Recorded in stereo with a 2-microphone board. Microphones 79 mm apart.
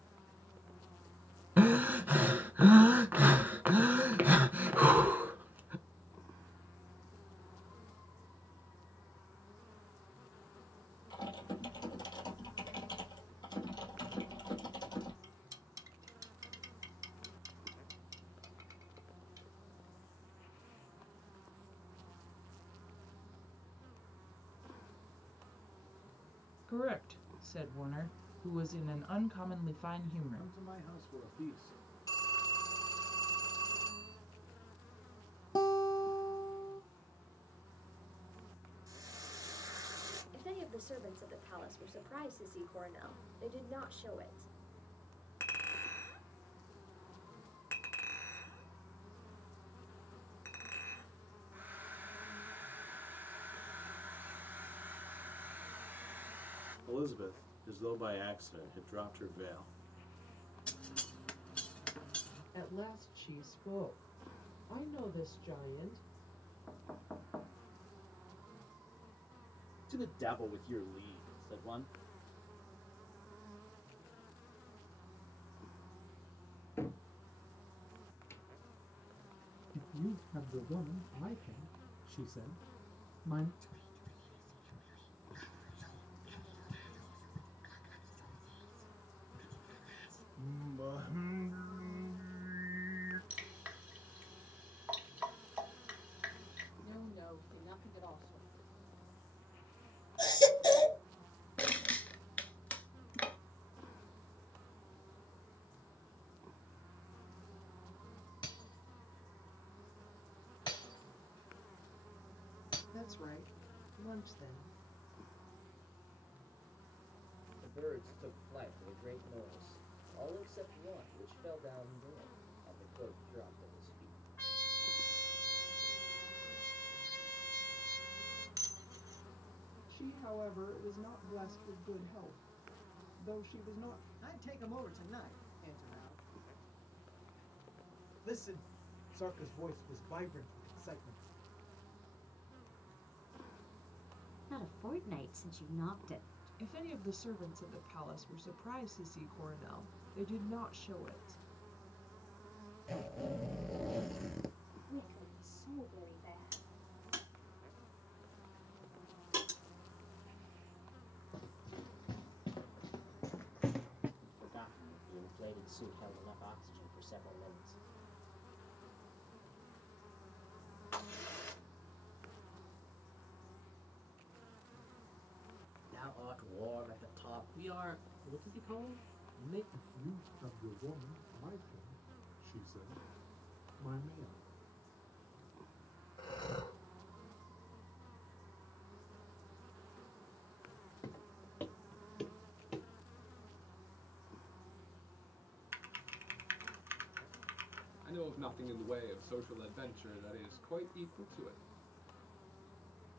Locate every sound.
1.6 s breathing: 25° right (ahead or behind), 0.6 m
11.1 s typing on a keyboard: 65° left (ahead or behind), 1.7 m
15.2 s cutlery clinking: 45° right (ahead or behind), 1.2 m
26.7 s a woman speaking: 10° left (ahead or behind), 1.1 m
30.4 s a man speaking: 20° left (ahead or behind), 1.3 m
32.1 s a phone ringing: 50° left (ahead or behind), 2.0 m
35.5 s a guitar: 55° left (ahead or behind), 0.7 m
38.9 s frying: 45° right (ahead or behind), 1.3 m
40.3 s a woman speaking: 15° right (ahead or behind), 1.6 m
45.4 s a clink: 35° left (ahead or behind), 1.2 m
51.5 s a hair dryer: 25° right (ahead or behind), 0.7 m
56.9 s a man speaking: 35° right (ahead or behind), 1.3 m
60.7 s scissors: 15° left (ahead or behind), 0.7 m
62.5 s a woman speaking: 60° left (ahead or behind), 3 m
66.7 s knocking: 20° left (ahead or behind), 1.1 m
69.9 s a man speaking: 45° left (ahead or behind), 2 m
76.8 s a cupboard door: 35° left (ahead or behind), 0.7 m
79.7 s a man speaking: 5° left (ahead or behind), 1.9 m
83.6 s whispering: 10° left (ahead or behind), 1.4 m
90.4 s singing: 40° right (ahead or behind), 1.4 m
93.3 s dripping: 20° right (ahead or behind), 1.7 m
96.8 s a woman speaking: 55° left (ahead or behind), 2.5 m
100.2 s a baby crying: 70° left (ahead or behind), 1.7 m
101.6 s crushing: 20° left (ahead or behind), 0.8 m
108.4 s breaking glass: 70° left (ahead or behind), 2.5 m
112.9 s a woman speaking: 45° left (ahead or behind), 1.6 m
117.6 s a man speaking: 15° right (ahead or behind), 1.7 m
124.4 s a trumpet: 35° left (ahead or behind), 1.9 m
128.6 s dishes clattering: 45° right (ahead or behind), 1.1 m
129.9 s a woman speaking: 55° left (ahead or behind), 3 m
134.2 s a man speaking: 45° left (ahead or behind), 1.8 m
138.2 s a man speaking: 40° left (ahead or behind), 1.8 m
144.5 s a woman speaking: 10° left (ahead or behind), 1.4 m
146.6 s a woman speaking: 5° left (ahead or behind), 1.0 m
152.9 s a zipper: centre (ahead or behind), 0.9 m
154.9 s a woman speaking: 45° left (ahead or behind), 2.5 m
156.5 s a crack: 35° right (ahead or behind), 1.6 m
161.3 s running footsteps: 85° left, 1.9 m; by 164.1 s 20° right (ahead or behind), 0.7 m
164.2 s a man speaking: 65° left (ahead or behind), 2.5 m
170.9 s a crack: 30° left (ahead or behind), 1.7 m
175.9 s a man speaking: 25° right (ahead or behind), 1.3 m
177.6 s a man speaking: 20° right (ahead or behind), 1.3 m
179.7 s a man speaking: 30° right (ahead or behind), 1.6 m
186.2 s breathing: 80° left, 1.9 m
191.0 s footsteps: 45° left (ahead or behind), 0.8 m; by 192.9 s 10° right (ahead or behind), 1.2 m
195.7 s typing on a keyboard: 30° right (ahead or behind), 0.7 m
198.1 s a man speaking: 25° right (ahead or behind), 1.3 m